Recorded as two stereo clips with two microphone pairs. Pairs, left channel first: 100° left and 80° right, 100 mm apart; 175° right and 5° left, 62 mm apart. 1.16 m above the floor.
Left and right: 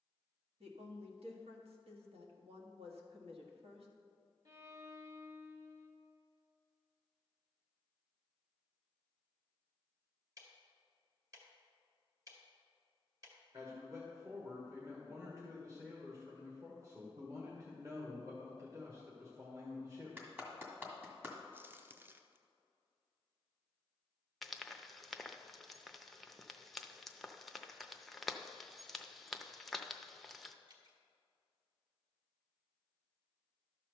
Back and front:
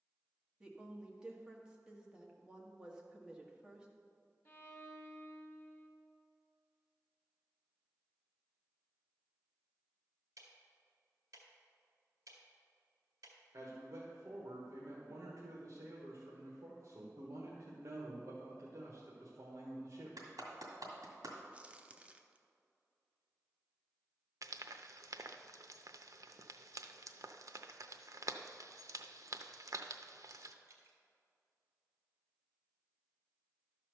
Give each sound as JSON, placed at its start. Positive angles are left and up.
{"t": 0.6, "sound": "a woman speaking", "azimuth_deg": -70, "distance_m": 1.5}
{"t": 4.5, "sound": "a violin", "azimuth_deg": -130, "distance_m": 1.2}
{"t": 10.4, "sound": "ticking", "azimuth_deg": -20, "distance_m": 1.9}
{"t": 13.5, "sound": "a man speaking", "azimuth_deg": -25, "distance_m": 1.5}
{"t": 20.2, "sound": "a clap", "azimuth_deg": -10, "distance_m": 1.9}
{"t": 21.5, "sound": "a crack", "azimuth_deg": -35, "distance_m": 0.6}
{"t": 24.4, "sound": "frying", "azimuth_deg": 15, "distance_m": 0.6}
{"t": 30.7, "sound": "dripping", "azimuth_deg": -30, "distance_m": 1.3}